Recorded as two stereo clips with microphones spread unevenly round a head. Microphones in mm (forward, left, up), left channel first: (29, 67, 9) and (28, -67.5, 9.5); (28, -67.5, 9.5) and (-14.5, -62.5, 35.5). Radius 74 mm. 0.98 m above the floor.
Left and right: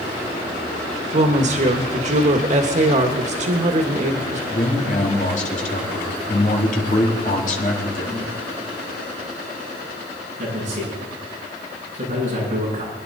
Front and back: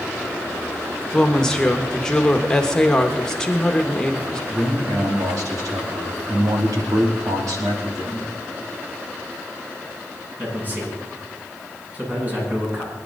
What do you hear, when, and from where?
1.1 s a woman speaking: 65° right, 1.4 m
4.5 s a man speaking: 125° left, 2.5 m
10.4 s a man speaking: 135° right, 8 m